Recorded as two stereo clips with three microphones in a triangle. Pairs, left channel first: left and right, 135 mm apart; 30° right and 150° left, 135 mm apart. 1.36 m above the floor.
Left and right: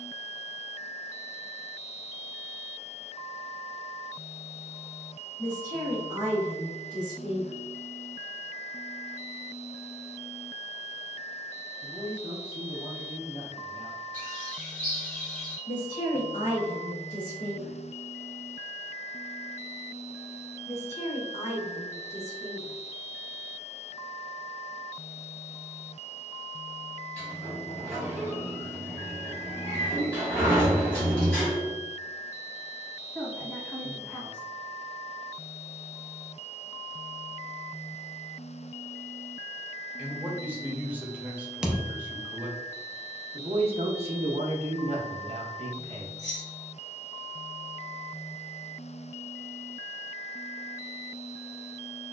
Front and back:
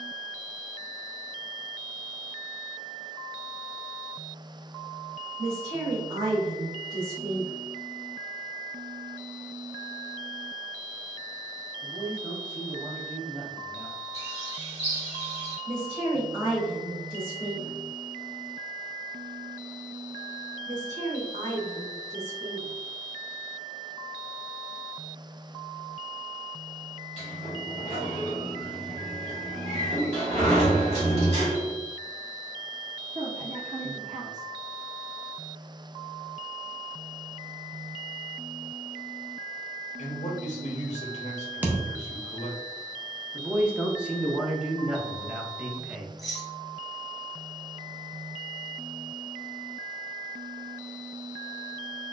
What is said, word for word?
Miss Terry eyed him disfavored. The boys don't seem to want to do nothing now. Miss Terry eyed him disfavored. Miss Terry eyed him disfavored. Philip had not come into the house. And what is the use of tax collectors who collect? The boys don't seem to want to do nothing without big pay.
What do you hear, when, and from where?
5.4 s a woman speaking: 150° right, 1.1 m
11.8 s a man speaking: 130° right, 1.8 m
14.1 s a bird: 10° left, 1.7 m
15.7 s a woman speaking: 85° left, 1.2 m
20.7 s a woman speaking: 125° left, 0.9 m
27.2 s a sliding door: 170° left, 1.6 m
33.1 s a woman speaking: 175° left, 1.5 m
40.0 s a man speaking: 15° right, 0.7 m
41.6 s a thud: 160° right, 0.6 m
43.3 s a man speaking: 125° right, 0.7 m
46.2 s keys jangling: 120° right, 1.3 m